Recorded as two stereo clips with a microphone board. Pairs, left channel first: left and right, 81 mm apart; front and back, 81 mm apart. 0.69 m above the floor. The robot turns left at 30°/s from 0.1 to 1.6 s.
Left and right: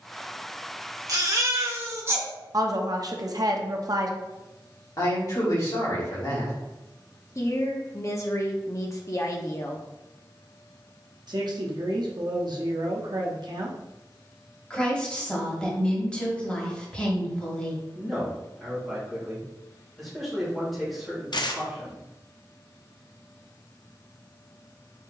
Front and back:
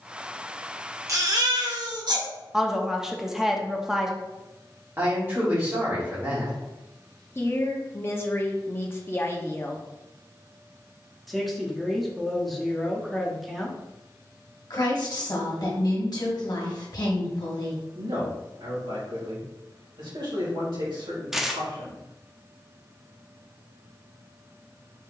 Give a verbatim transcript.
Al-Jolrah shook his head and replied, "I am truly sorry for that." Here, misery meets the ideal. Sixty degrees below zero, cried the Count. Christ saw that men took life painfully. No, I replied quickly, especially if one takes certain precautions.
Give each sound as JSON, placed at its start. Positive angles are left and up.
{"t": 1.1, "sound": "a baby crying", "azimuth_deg": -130, "distance_m": 0.9}
{"t": 2.5, "sound": "a woman speaking", "azimuth_deg": -95, "distance_m": 0.6}
{"t": 5.0, "sound": "a man speaking", "azimuth_deg": 125, "distance_m": 2.0}
{"t": 7.3, "sound": "a woman speaking", "azimuth_deg": 50, "distance_m": 0.8}
{"t": 11.3, "sound": "a man speaking", "azimuth_deg": -90, "distance_m": 0.8}
{"t": 14.7, "sound": "a woman speaking", "azimuth_deg": 15, "distance_m": 1.4}
{"t": 17.9, "sound": "a man speaking", "azimuth_deg": 180, "distance_m": 2.5}
{"t": 21.3, "sound": "tearing paper", "azimuth_deg": 95, "distance_m": 0.5}